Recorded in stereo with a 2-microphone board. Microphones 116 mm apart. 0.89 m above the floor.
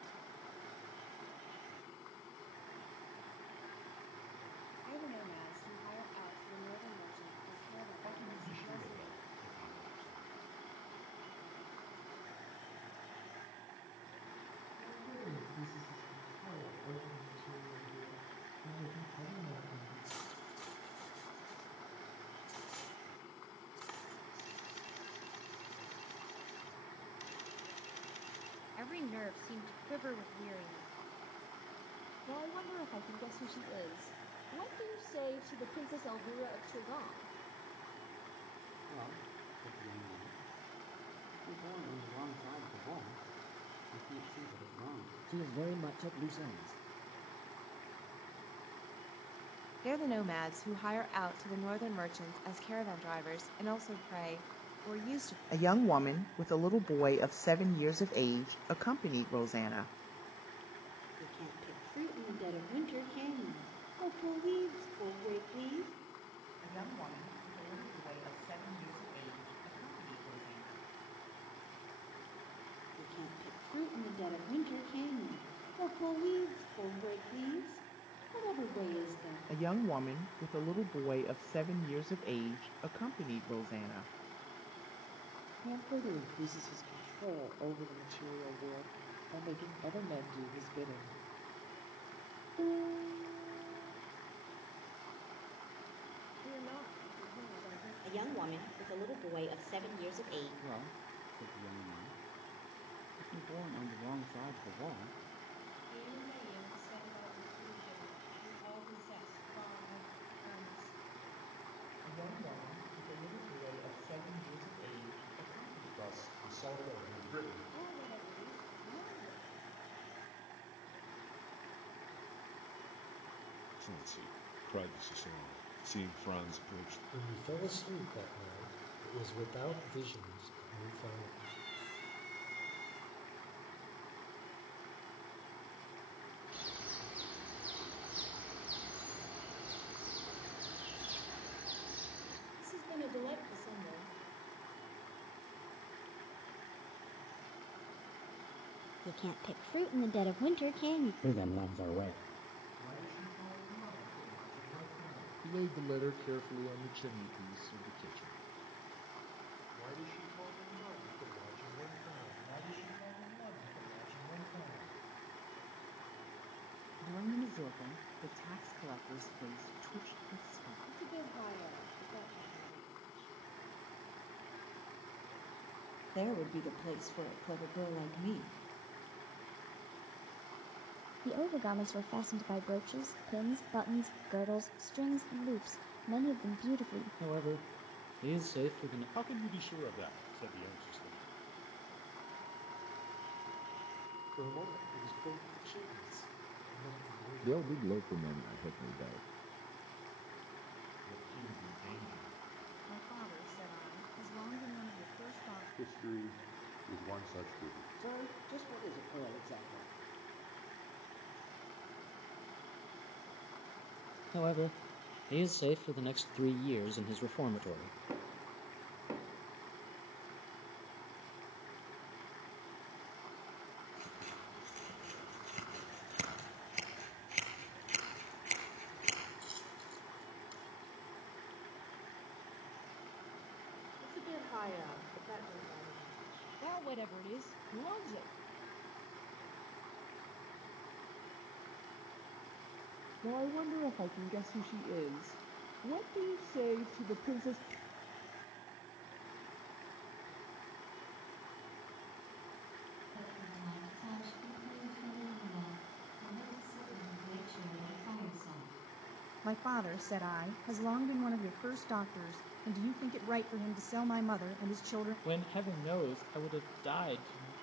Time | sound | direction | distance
4.8 | a woman speaking | 70° left (ahead or behind) | 2.0 m
8.0 | a man speaking | 70° right (ahead or behind) | 5 m
14.8 | a woman speaking | 20° left (ahead or behind) | 7 m
20.1 | cutlery clinking | 5° left (ahead or behind) | 1.6 m
24.4 | a camera shutter | 80° left | 2.5 m
28.8 | a woman speaking | 10° right (ahead or behind) | 1.0 m
32.3 | a woman speaking | 35° left (ahead or behind) | 1.8 m
38.9 | a man speaking | 45° right (ahead or behind) | 2.5 m
45.3 | a man speaking | 30° right (ahead or behind) | 0.7 m
49.8 | a woman speaking | centre (ahead or behind) | 1.0 m
55.5 | a woman speaking | 25° left (ahead or behind) | 0.6 m
61.2 | a woman speaking | 65° right (ahead or behind) | 2.5 m
66.6 | a woman speaking | 15° left (ahead or behind) | 5 m
73.0 | a woman speaking | 45° left (ahead or behind) | 3 m
79.5 | a woman speaking | 5° left (ahead or behind) | 0.5 m
85.6 | a woman speaking | 80° right | 1.6 m
92.6 | a piano | 40° right (ahead or behind) | 2.5 m
96.4 | a woman speaking | 10° left (ahead or behind) | 1.6 m
98.0 | a woman speaking | 65° right (ahead or behind) | 2.5 m
100.6 | a man speaking | 55° right (ahead or behind) | 1.1 m
105.9 | a woman speaking | 60° left (ahead or behind) | 5 m
112.0 | a woman speaking | 60° right (ahead or behind) | 5 m
116.0 | a man speaking | 30° right (ahead or behind) | 5 m
117.7 | a woman speaking | 65° left (ahead or behind) | 2 m
123.8 | a man speaking | 65° left (ahead or behind) | 0.7 m
127.1 | a man speaking | 45° left (ahead or behind) | 2.5 m
131.4 | a cat meowing | 5° left (ahead or behind) | 5.5 m
136.5 | a bird | 15° right (ahead or behind) | 2.5 m
142.6 | a woman speaking | 55° right (ahead or behind) | 3 m
149.1 | a woman speaking | 45° left (ahead or behind) | 0.6 m
151.2 | a man speaking | 60° left (ahead or behind) | 0.8 m
152.8 | a man speaking | 30° left (ahead or behind) | 10 m
155.4 | a man speaking | 40° right (ahead or behind) | 1.2 m
159.8 | a man speaking | centre (ahead or behind) | 3 m
162.4 | a man speaking | 65° left (ahead or behind) | 5.5 m
167.0 | a woman speaking | 20° right (ahead or behind) | 1.1 m
170.9 | a woman speaking | 70° left (ahead or behind) | 2.0 m
176.2 | a woman speaking | 60° left (ahead or behind) | 1.6 m
181.2 | a woman speaking | 35° right (ahead or behind) | 0.6 m
187.2 | a man speaking | 55° right (ahead or behind) | 0.9 m
189.2 | a man speaking | 45° left (ahead or behind) | 1.3 m
192.2 | a flute | 60° right (ahead or behind) | 1.0 m
194.4 | a man speaking | 50° left (ahead or behind) | 3 m
197.4 | a man speaking | 35° right (ahead or behind) | 0.6 m
201.1 | a man speaking | 15° right (ahead or behind) | 4.5 m
202.9 | a woman speaking | 30° left (ahead or behind) | 1.7 m
205.8 | a man speaking | 35° left (ahead or behind) | 1.7 m
208.0 | a man speaking | 65° left (ahead or behind) | 2 m
214.3 | a man speaking | 60° left (ahead or behind) | 0.6 m
218.1 | knocking | 25° right (ahead or behind) | 1.5 m
224.0 | scissors | 80° right | 6 m
229.4 | a dropped coin | 45° right (ahead or behind) | 4 m
234.0 | a woman speaking | 15° right (ahead or behind) | 3 m
236.6 | a woman speaking | 55° left (ahead or behind) | 1.0 m
243.2 | a woman speaking | 60° right (ahead or behind) | 0.9 m
247.7 | a finger snap | 80° right | 7 m
253.1 | a woman speaking | 40° right (ahead or behind) | 6 m
259.4 | a woman speaking | 30° right (ahead or behind) | 1.0 m
265.2 | a man speaking | 50° left (ahead or behind) | 0.9 m